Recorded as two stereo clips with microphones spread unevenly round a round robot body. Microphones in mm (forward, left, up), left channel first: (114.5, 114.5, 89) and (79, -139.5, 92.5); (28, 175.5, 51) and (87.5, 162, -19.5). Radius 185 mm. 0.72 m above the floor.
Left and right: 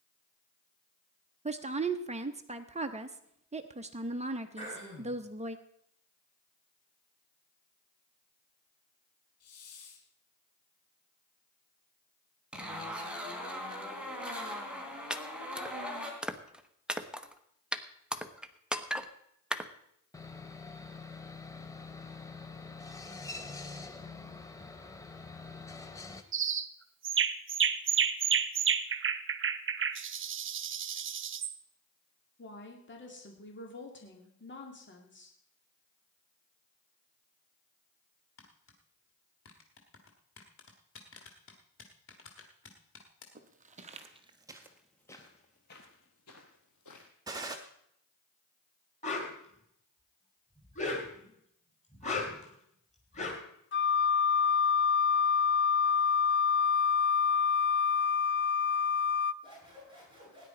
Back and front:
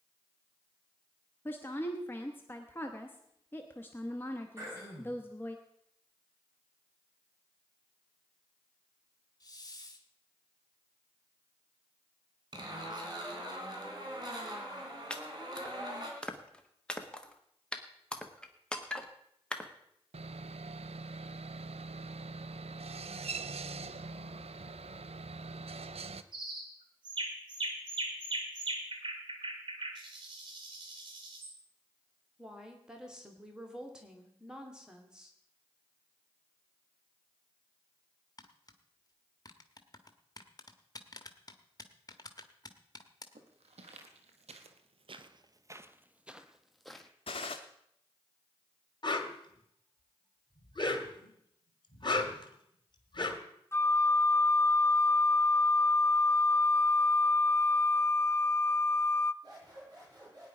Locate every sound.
1.4 s a woman speaking: 50° right, 0.9 m
4.6 s throat clearing: 15° left, 8.5 m
9.4 s a hiss: 120° left, 1.9 m
12.5 s a zipper: 10° right, 3.5 m
15.1 s chopping: 10° right, 1.1 m
20.1 s sawing: 10° left, 0.5 m
26.3 s a bird: 50° right, 0.8 m
32.4 s a woman speaking: 40° left, 2.5 m
38.4 s tapping: 135° left, 1.4 m
43.4 s footsteps: 40° right, 1.3 m; by 47.1 s 125° left, 1.4 m
47.3 s a gunshot: 175° right, 0.6 m
49.0 s a whoosh: 150° left, 1.6 m
53.7 s a flute: 55° left, 0.6 m
59.4 s scissors: 25° right, 10 m